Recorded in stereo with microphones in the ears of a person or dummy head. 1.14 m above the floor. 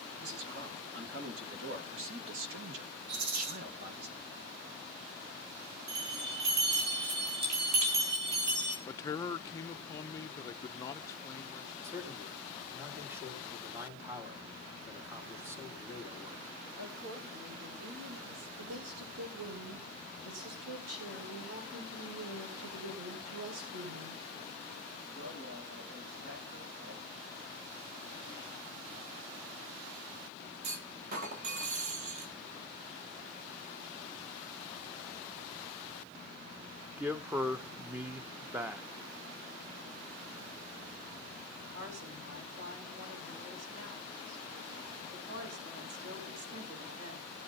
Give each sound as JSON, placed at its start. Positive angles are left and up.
{"t": 0.2, "sound": "a man speaking", "side_deg": -65, "distance_m": 3.0}
{"t": 3.1, "sound": "a rattle", "side_deg": -75, "distance_m": 8.0}
{"t": 5.9, "sound": "a bell", "side_deg": -40, "distance_m": 2.5}
{"t": 8.9, "sound": "a man speaking", "side_deg": 20, "distance_m": 0.6}
{"t": 11.8, "sound": "a man speaking", "side_deg": -15, "distance_m": 3.0}
{"t": 16.8, "sound": "a woman speaking", "side_deg": -80, "distance_m": 4.5}
{"t": 18.6, "sound": "a woman speaking", "side_deg": -75, "distance_m": 5.0}
{"t": 25.1, "sound": "a man speaking", "side_deg": -75, "distance_m": 8.5}
{"t": 30.6, "sound": "a clunk", "side_deg": -50, "distance_m": 1.6}
{"t": 37.0, "sound": "a man speaking", "side_deg": -10, "distance_m": 0.6}
{"t": 41.7, "sound": "a woman speaking", "side_deg": -85, "distance_m": 8.0}